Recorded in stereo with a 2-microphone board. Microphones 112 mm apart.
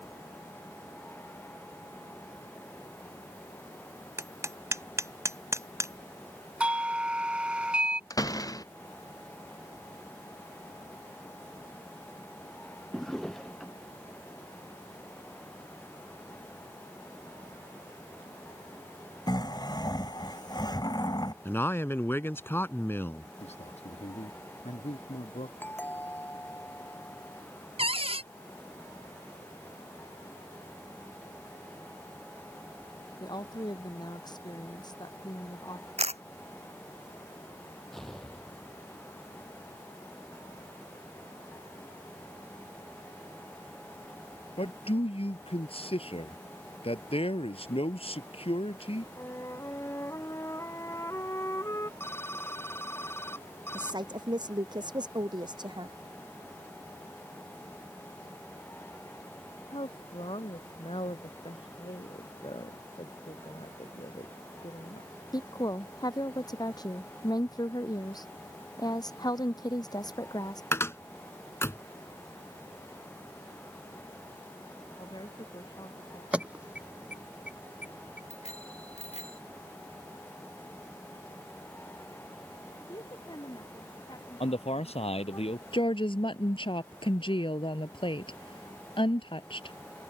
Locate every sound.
4.2 s hammering: 25° right (ahead or behind)
6.6 s a doorbell: 10° right (ahead or behind)
8.1 s a door slam: 35° left (ahead or behind)
12.9 s a drawer: 5° left (ahead or behind)
19.3 s snoring: 40° left (ahead or behind)
21.4 s a man speaking: 20° left (ahead or behind)
23.4 s a man speaking: 75° left (ahead or behind)
25.6 s a doorbell: 15° left (ahead or behind)
27.8 s a cupboard door: 60° right (ahead or behind)
33.2 s a woman speaking: 40° left (ahead or behind)
36.0 s a camera shutter: 70° right (ahead or behind)
37.9 s an explosion: 5° left (ahead or behind)
44.6 s a man speaking: 60° left (ahead or behind)
49.2 s a flute: 25° left (ahead or behind)
52.0 s typing on a keyboard: 20° left (ahead or behind)
53.7 s a woman speaking: 40° right (ahead or behind)
59.7 s a woman speaking: 55° left (ahead or behind)
65.3 s a woman speaking: 35° left (ahead or behind)
70.7 s a cupboard door: 25° left (ahead or behind)
75.0 s a woman speaking: 40° left (ahead or behind)
76.3 s an alarm: 10° right (ahead or behind)
78.3 s a bicycle bell: 75° left (ahead or behind)
82.8 s a woman speaking: 40° left (ahead or behind)
84.4 s a man speaking: 65° left (ahead or behind)
85.7 s a woman speaking: 50° left (ahead or behind)